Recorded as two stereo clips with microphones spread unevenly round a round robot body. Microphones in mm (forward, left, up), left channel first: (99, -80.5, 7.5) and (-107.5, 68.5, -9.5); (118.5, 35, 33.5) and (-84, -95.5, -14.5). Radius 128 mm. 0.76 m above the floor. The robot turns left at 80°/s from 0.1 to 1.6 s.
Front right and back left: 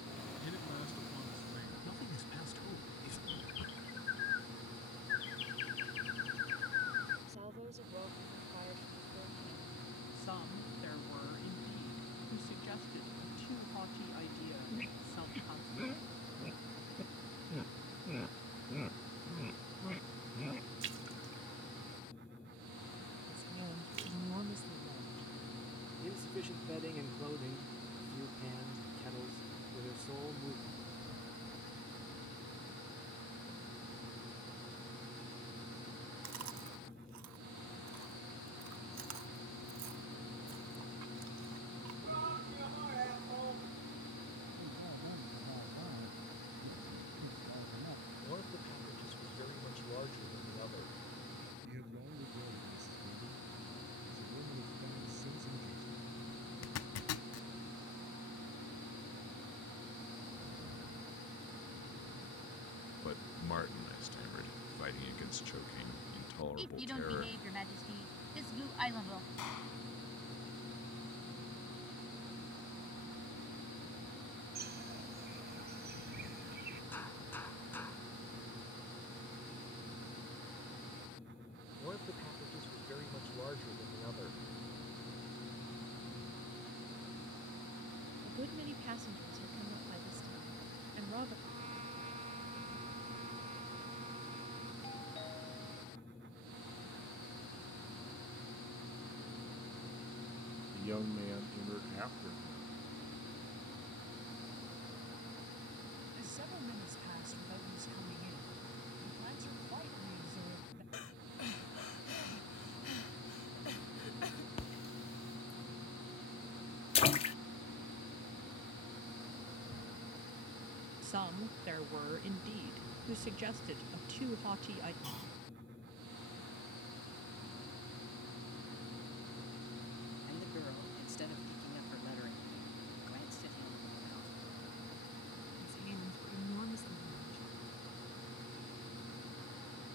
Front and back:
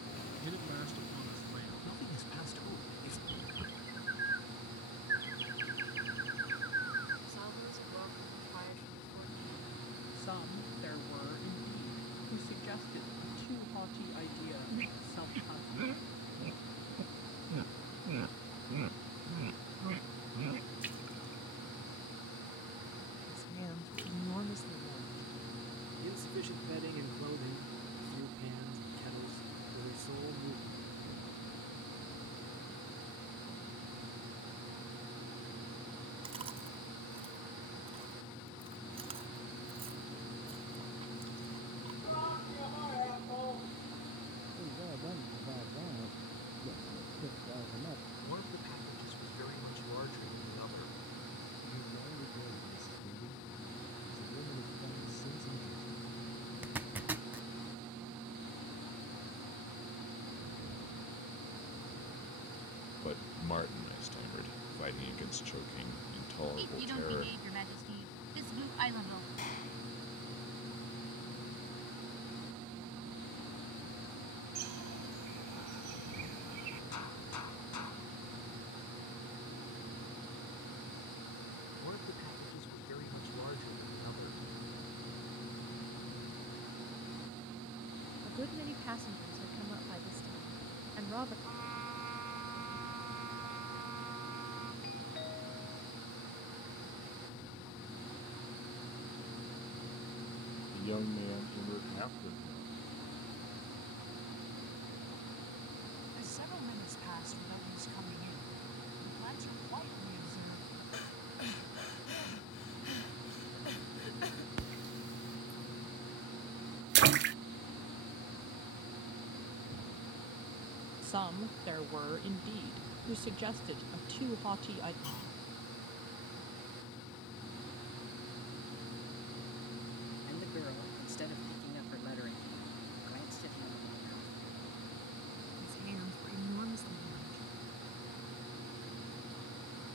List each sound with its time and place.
0.4 s a man speaking: 65° right; by 1.7 s 165° right
1.8 s a man speaking: 10° left
3.3 s a bird: 65° right
7.3 s a woman speaking: 155° right
10.2 s a woman speaking: 10° right
14.7 s a squeak: 125° right
20.8 s a splash: 120° left
23.3 s a woman speaking: 115° left
26.0 s a man speaking: 130° right
36.2 s chewing: 150° left
42.0 s a shout: 100° left
44.6 s a man speaking: 140° left
48.2 s a man speaking: 25° left
51.6 s a man speaking: 95° left
56.6 s a zipper: 65° right
63.0 s a man speaking: 30° right
66.6 s a woman speaking: 130° right
69.4 s a gunshot: 20° right
74.5 s a bird: 165° right
76.9 s a gunshot: 45° left
81.8 s a man speaking: 50° left
88.2 s a woman speaking: 160° left
91.5 s a trumpet: 150° right
94.8 s a doorbell: 20° left
100.7 s a man speaking: 90° left
106.2 s a woman speaking: 155° right
110.9 s breathing: straight ahead
114.6 s a splash: 105° right
121.0 s a woman speaking: 175° left
125.0 s a clunk: 55° left
130.3 s a man speaking: 5° right
135.6 s a woman speaking: 100° right